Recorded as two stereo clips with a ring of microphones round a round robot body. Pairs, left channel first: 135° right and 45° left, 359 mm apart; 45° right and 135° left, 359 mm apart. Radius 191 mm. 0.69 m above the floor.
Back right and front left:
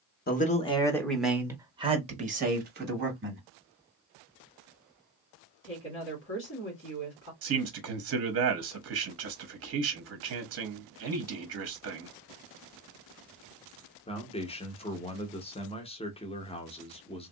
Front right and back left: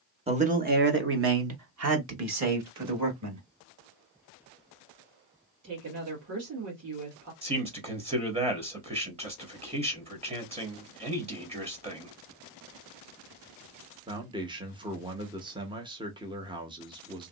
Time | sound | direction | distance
0.3 | a man speaking | 170° right | 1.0 m
5.6 | a woman speaking | 175° left | 1.8 m
7.4 | a man speaking | 70° left | 0.9 m
14.1 | a man speaking | 175° right | 0.8 m